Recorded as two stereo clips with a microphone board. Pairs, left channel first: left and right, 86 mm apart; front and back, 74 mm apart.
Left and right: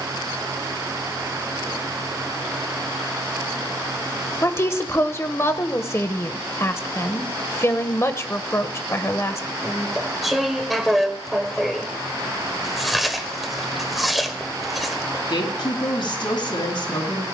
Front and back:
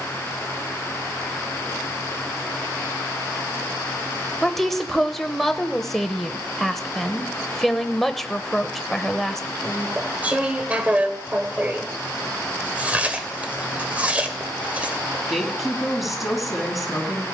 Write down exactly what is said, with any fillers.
"What do you suppose your mother will say to you?" asked Ben, feeling much reproached by her last and chewing apple part three. Gatekeeper is still sitting smoking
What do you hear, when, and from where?
4.4 s a woman speaking: 85° left, 0.9 m
9.6 s chewing: 175° right, 1.1 m
15.3 s a woman speaking: 90° left, 2.5 m